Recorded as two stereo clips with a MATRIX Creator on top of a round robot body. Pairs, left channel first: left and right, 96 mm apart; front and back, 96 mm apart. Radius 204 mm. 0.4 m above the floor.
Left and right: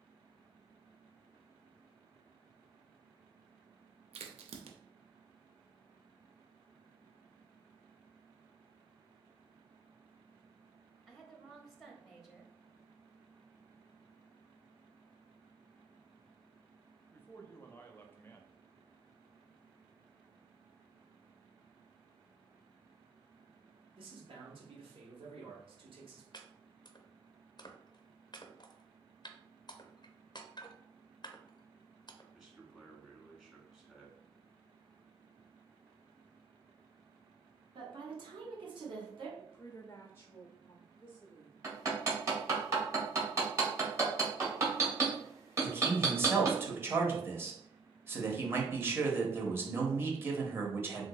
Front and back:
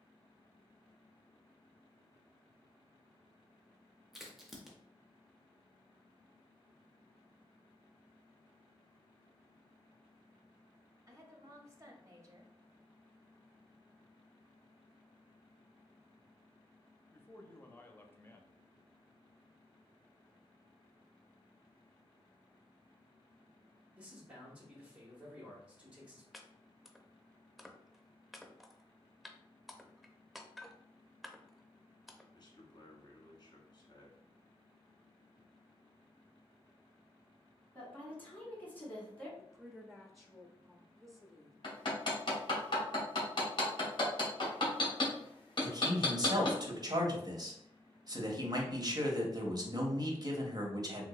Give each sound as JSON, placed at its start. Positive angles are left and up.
{"t": 4.1, "sound": "a crack", "azimuth_deg": -95, "distance_m": 0.5}
{"t": 11.1, "sound": "a woman speaking", "azimuth_deg": -175, "distance_m": 1.0}
{"t": 17.1, "sound": "a man speaking", "azimuth_deg": 45, "distance_m": 0.8}
{"t": 24.0, "sound": "a man speaking", "azimuth_deg": -105, "distance_m": 1.7}
{"t": 26.3, "sound": "chopping", "azimuth_deg": 90, "distance_m": 0.8}
{"t": 32.3, "sound": "a man speaking", "azimuth_deg": -10, "distance_m": 1.5}
{"t": 37.8, "sound": "a woman speaking", "azimuth_deg": -70, "distance_m": 1.7}
{"t": 39.4, "sound": "a woman speaking", "azimuth_deg": 90, "distance_m": 0.9}
{"t": 41.6, "sound": "hammering", "azimuth_deg": -35, "distance_m": 1.4}
{"t": 45.6, "sound": "a man speaking", "azimuth_deg": -150, "distance_m": 1.1}